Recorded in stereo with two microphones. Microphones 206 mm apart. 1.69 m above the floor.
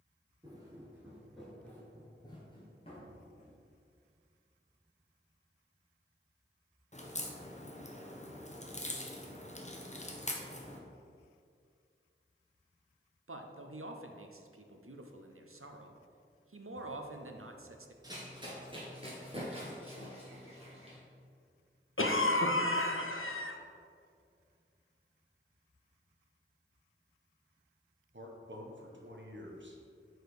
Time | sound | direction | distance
0.4 | footsteps | 20° right (ahead or behind) | 1.7 m
6.9 | a crack | 35° left (ahead or behind) | 0.7 m
13.3 | a man speaking | 85° right | 0.6 m
18.0 | running footsteps | 20° right (ahead or behind) | 1.7 m
22.0 | a cough | 75° left (ahead or behind) | 0.7 m
28.1 | a man speaking | 60° right (ahead or behind) | 0.9 m